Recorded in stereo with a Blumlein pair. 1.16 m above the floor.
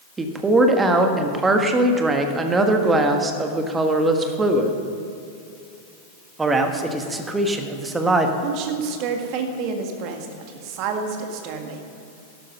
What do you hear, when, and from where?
0.2 s a woman speaking: 15° right, 1.5 m
6.4 s a man speaking: 15° right, 1.5 m
8.4 s a woman speaking: 40° right, 1.7 m